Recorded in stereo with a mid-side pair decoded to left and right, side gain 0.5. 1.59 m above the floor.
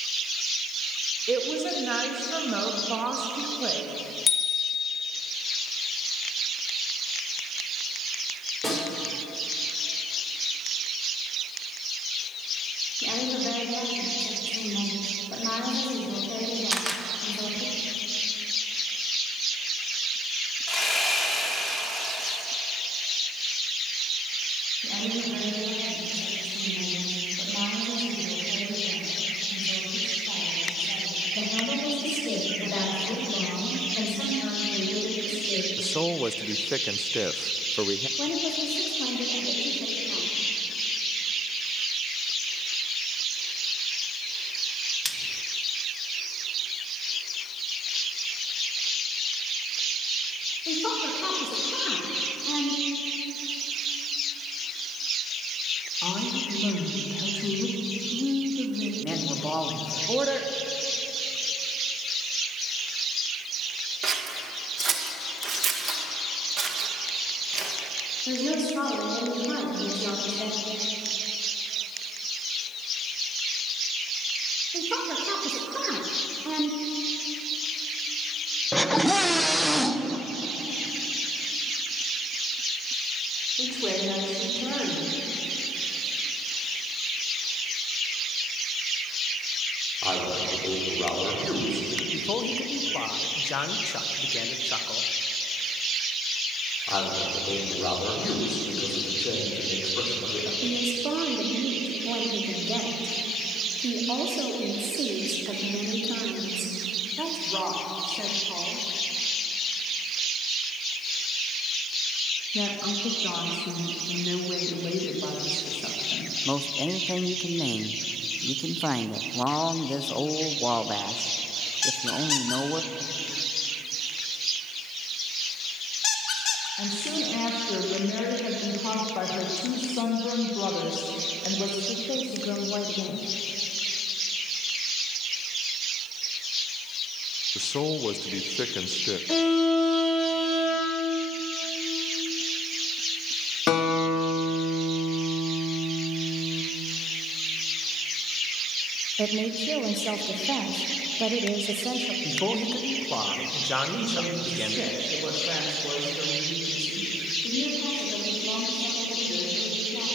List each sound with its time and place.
1.3 s a woman speaking: 35° right, 3 m
4.3 s a bicycle bell: 40° left, 3 m
8.6 s a snare drum: 5° right, 7 m
13.0 s a woman speaking: 45° left, 3.5 m
16.7 s a camera shutter: 10° right, 1.6 m
20.7 s sawing: 10° left, 4.5 m
24.8 s a woman speaking: 70° right, 3.5 m
31.3 s a woman speaking: 55° left, 7 m
35.8 s a man speaking: 5° right, 0.6 m
38.2 s a woman speaking: 50° left, 4 m
45.0 s frying: 20° left, 0.7 m
50.7 s a woman speaking: 15° left, 3 m
56.0 s a woman speaking: 30° left, 3 m
59.0 s a man speaking: 10° right, 2.5 m
64.0 s scissors: 40° right, 2 m
68.3 s a woman speaking: 30° left, 3.5 m
74.7 s a woman speaking: 15° right, 2.0 m
78.7 s a scream: straight ahead, 1.1 m
83.6 s a woman speaking: 10° left, 5 m
90.0 s a man speaking: 10° left, 4 m
92.1 s a man speaking: 55° left, 1.2 m
96.9 s a man speaking: 40° left, 4.5 m
100.6 s a woman speaking: 45° right, 3 m
107.2 s a woman speaking: 25° right, 4 m
112.5 s a woman speaking: 50° left, 2 m
116.5 s a man speaking: 5° left, 0.9 m
121.8 s a squeak: 50° left, 1.9 m
126.8 s a woman speaking: 60° left, 1.9 m
131.9 s a woman speaking: 60° left, 1.3 m
137.6 s a man speaking: 50° left, 0.7 m
139.3 s a violin: 15° left, 3 m
143.7 s a guitar: 65° left, 1.7 m
149.2 s a woman speaking: 40° right, 2.0 m
152.2 s a man speaking: 15° left, 1.7 m
153.9 s a woman speaking: 50° right, 2.5 m
157.4 s a woman speaking: 50° left, 4 m